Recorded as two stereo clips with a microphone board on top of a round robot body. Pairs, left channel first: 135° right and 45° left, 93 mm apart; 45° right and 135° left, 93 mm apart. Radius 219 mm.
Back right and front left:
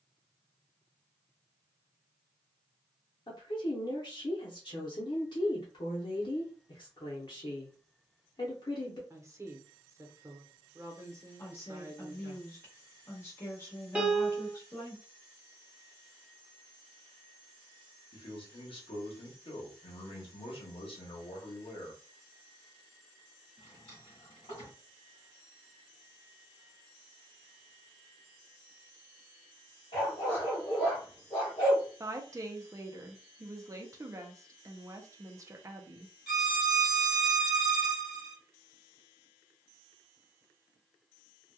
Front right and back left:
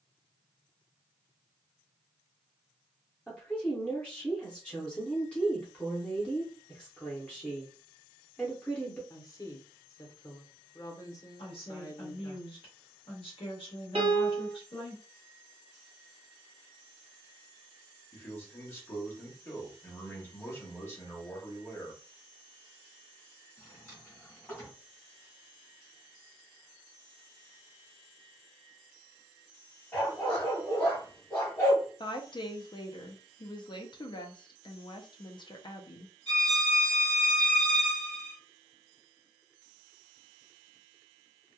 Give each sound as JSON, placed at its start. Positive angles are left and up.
{"t": 3.3, "sound": "a woman speaking", "azimuth_deg": -120, "distance_m": 1.0}
{"t": 9.1, "sound": "a woman speaking", "azimuth_deg": -5, "distance_m": 1.0}
{"t": 11.4, "sound": "a woman speaking", "azimuth_deg": -70, "distance_m": 1.2}
{"t": 13.9, "sound": "a piano", "azimuth_deg": 125, "distance_m": 1.1}
{"t": 18.1, "sound": "a man speaking", "azimuth_deg": -110, "distance_m": 1.2}
{"t": 23.6, "sound": "a drawer", "azimuth_deg": -115, "distance_m": 1.3}
{"t": 29.9, "sound": "a dog barking", "azimuth_deg": -110, "distance_m": 1.5}
{"t": 32.0, "sound": "a woman speaking", "azimuth_deg": -10, "distance_m": 0.6}
{"t": 36.3, "sound": "a violin", "azimuth_deg": -45, "distance_m": 1.2}